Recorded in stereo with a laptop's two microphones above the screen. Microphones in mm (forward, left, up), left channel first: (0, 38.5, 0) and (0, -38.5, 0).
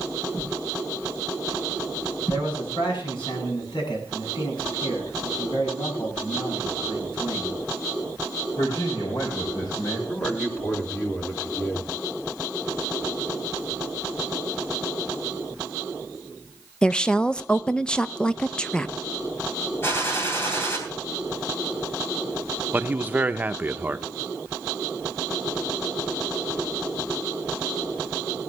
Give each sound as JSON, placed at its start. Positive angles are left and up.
{"t": 0.3, "sound": "a whoosh", "side_deg": 35, "distance_m": 6.0}
{"t": 2.3, "sound": "a man speaking", "side_deg": 85, "distance_m": 7.0}
{"t": 8.6, "sound": "a man speaking", "side_deg": 65, "distance_m": 4.0}
{"t": 10.1, "sound": "a man speaking", "side_deg": 40, "distance_m": 3.0}
{"t": 16.8, "sound": "a woman speaking", "side_deg": 10, "distance_m": 0.6}
{"t": 19.8, "sound": "a gunshot", "side_deg": 30, "distance_m": 3.5}
{"t": 22.7, "sound": "a man speaking", "side_deg": -20, "distance_m": 0.9}